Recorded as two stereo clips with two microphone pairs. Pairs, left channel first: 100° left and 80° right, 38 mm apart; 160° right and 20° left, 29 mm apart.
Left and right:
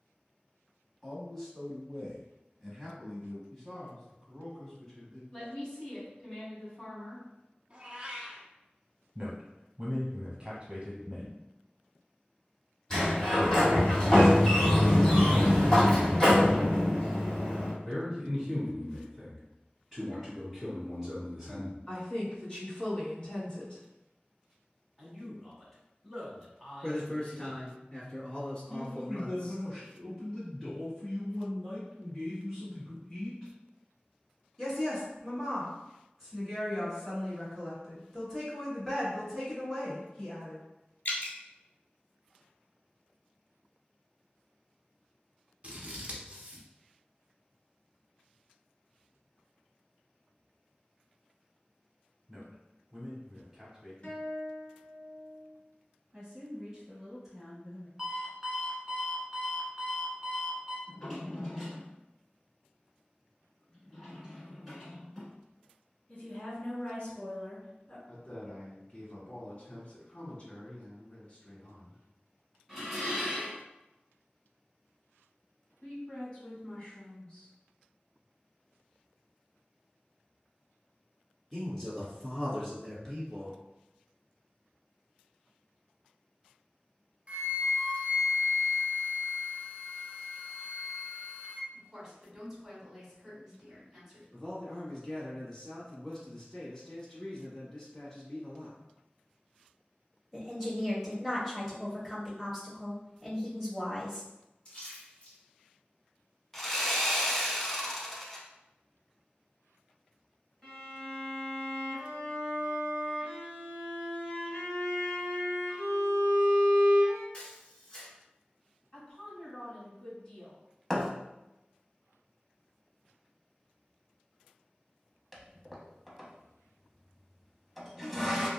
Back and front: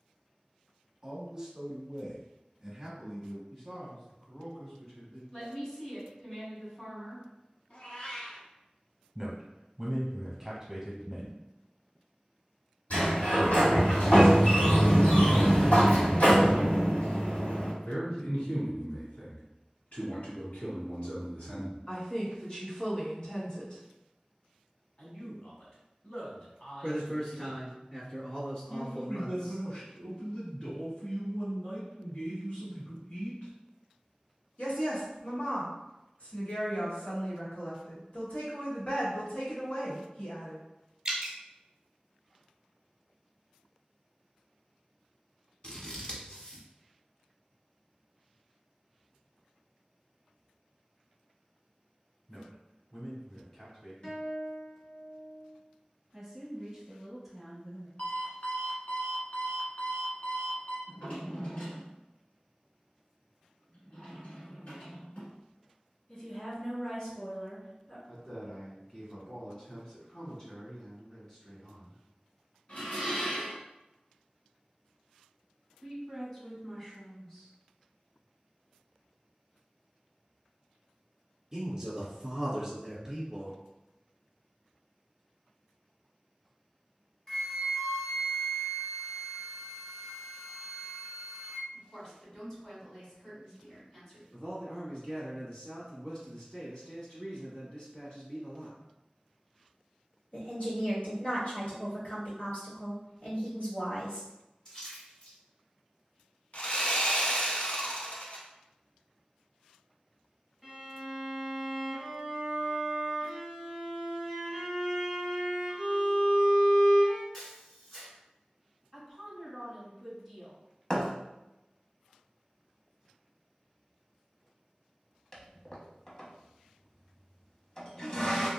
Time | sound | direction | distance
1.0 | a man speaking | 30° left | 1.0 m
3.5 | a man speaking | 165° left | 1.0 m
5.3 | a woman speaking | 145° left | 1.8 m
7.7 | a cat meowing | 135° right | 0.7 m
9.2 | a man speaking | 50° right | 1.1 m
12.9 | a sliding door | 175° left | 1.9 m
17.8 | a man speaking | 160° right | 1.9 m
21.9 | a woman speaking | 155° left | 2.0 m
25.0 | a man speaking | 175° left | 1.3 m
26.8 | a man speaking | 165° left | 1.4 m
28.7 | a man speaking | straight behind | 1.5 m
34.6 | a woman speaking | 175° right | 1.9 m
41.0 | dripping | 85° left | 0.8 m
45.6 | scissors | 115° right | 0.8 m
52.3 | a man speaking | 120° right | 1.2 m
54.0 | a guitar | 160° left | 1.4 m
56.1 | a woman speaking | 40° right | 1.6 m
58.0 | an alarm clock | 155° right | 0.7 m
60.9 | a drawer | straight behind | 1.6 m
66.1 | a woman speaking | 140° left | 1.6 m
68.1 | a man speaking | 135° left | 1.8 m
72.7 | dishes clattering | 170° right | 1.3 m
75.8 | a woman speaking | 130° left | 1.4 m
81.5 | a man speaking | 50° left | 1.6 m
87.3 | a flute | 110° right | 0.7 m
91.7 | a woman speaking | 150° right | 1.4 m
94.3 | a man speaking | 165° left | 1.2 m
100.3 | a woman speaking | 170° right | 1.9 m
104.7 | a splash | 145° left | 1.8 m
106.5 | sawing | straight behind | 0.6 m
110.6 | a violin | 115° left | 1.4 m
117.3 | a camera shutter | 140° left | 1.8 m
118.9 | a woman speaking | 140° left | 1.7 m
120.9 | a thud | straight behind | 0.5 m
125.3 | a toilet flushing | 170° right | 0.7 m